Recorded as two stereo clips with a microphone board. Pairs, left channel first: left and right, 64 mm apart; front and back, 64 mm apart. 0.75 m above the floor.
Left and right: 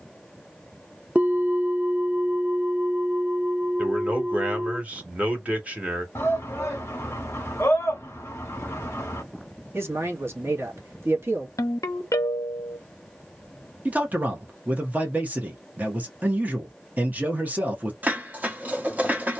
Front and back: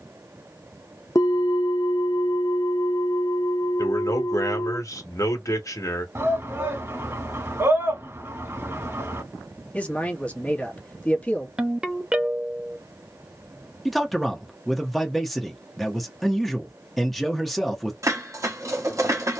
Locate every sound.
1.1 s a bell: 25° right, 0.6 m
3.8 s a man speaking: 25° right, 1.1 m
6.2 s a shout: 135° left, 1.2 m
9.7 s a man speaking: 65° right, 1.0 m
11.6 s a ringtone: 105° left, 0.6 m
13.8 s a man speaking: 90° right, 0.8 m
18.0 s dishes clattering: 155° right, 1.0 m